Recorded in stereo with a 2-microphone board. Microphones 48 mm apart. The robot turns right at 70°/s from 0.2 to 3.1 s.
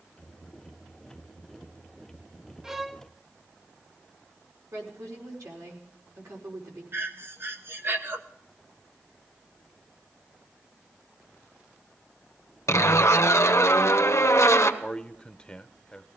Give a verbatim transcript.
Spread the pudding with jelly and cover with the big... Are you content?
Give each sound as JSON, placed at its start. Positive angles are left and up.
{"t": 2.6, "sound": "a violin", "side_deg": -15, "distance_m": 0.6}
{"t": 4.7, "sound": "a woman speaking", "side_deg": -85, "distance_m": 4.5}
{"t": 6.9, "sound": "breathing", "side_deg": -50, "distance_m": 1.2}
{"t": 12.7, "sound": "a zipper", "side_deg": 65, "distance_m": 1.2}
{"t": 14.8, "sound": "a man speaking", "side_deg": 20, "distance_m": 0.6}